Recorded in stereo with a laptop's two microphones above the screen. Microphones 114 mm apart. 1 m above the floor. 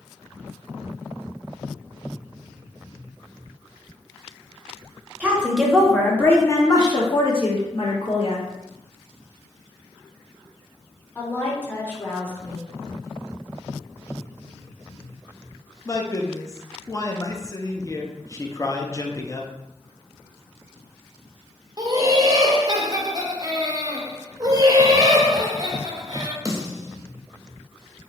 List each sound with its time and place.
5.2 s a woman speaking: 10° right (ahead or behind), 1.3 m; by 8.5 s 65° left (ahead or behind), 1.8 m
11.2 s a woman speaking: 20° left (ahead or behind), 1.5 m
15.8 s a man speaking: 30° left (ahead or behind), 0.5 m
21.8 s laughter: 35° right (ahead or behind), 0.9 m
26.4 s a snare drum: 25° right (ahead or behind), 0.6 m